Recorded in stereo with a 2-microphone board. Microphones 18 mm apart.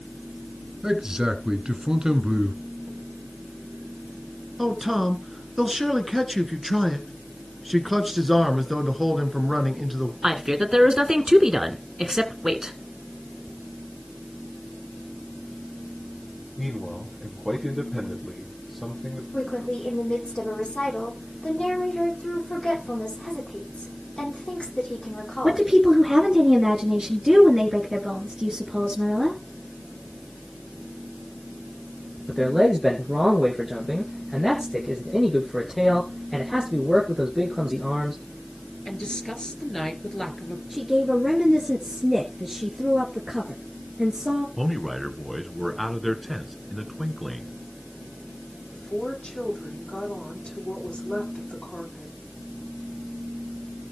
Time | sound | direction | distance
0.8 | a man speaking | 40° right (ahead or behind) | 1.8 m
4.6 | a man speaking | centre (ahead or behind) | 2 m
10.2 | a woman speaking | 40° right (ahead or behind) | 1.5 m
16.6 | a man speaking | 15° left (ahead or behind) | 4 m
19.3 | a woman speaking | 70° left (ahead or behind) | 7.5 m
25.4 | a woman speaking | 30° right (ahead or behind) | 2 m
32.3 | a man speaking | 25° right (ahead or behind) | 2 m
38.9 | a woman speaking | 55° left (ahead or behind) | 2 m
40.7 | a woman speaking | 30° right (ahead or behind) | 2 m
44.6 | a man speaking | 15° left (ahead or behind) | 1.6 m
48.7 | a woman speaking | 65° left (ahead or behind) | 8 m